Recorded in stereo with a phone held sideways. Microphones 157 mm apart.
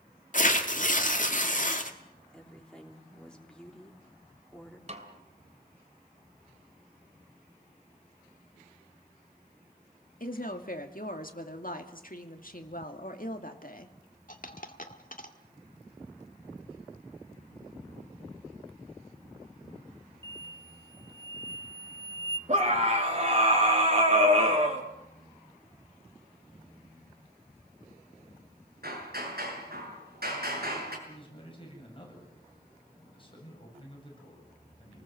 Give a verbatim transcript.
Everything was beauty, order. It is no affair of yours whether life is treating the machine well or ill that day.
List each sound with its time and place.
0.3 s tearing paper: 55° left (ahead or behind), 2 m
2.3 s a woman speaking: 5° left (ahead or behind), 3 m
4.9 s a snare drum: 45° right (ahead or behind), 2.5 m
10.2 s a woman speaking: 65° left (ahead or behind), 2 m
14.3 s a dropped coin: 60° left (ahead or behind), 1.8 m
20.2 s an explosion: 25° right (ahead or behind), 1.0 m
22.5 s a scream: 50° right (ahead or behind), 3 m
28.8 s hammering: 80° right, 6 m
31.1 s a man speaking: 35° left (ahead or behind), 8 m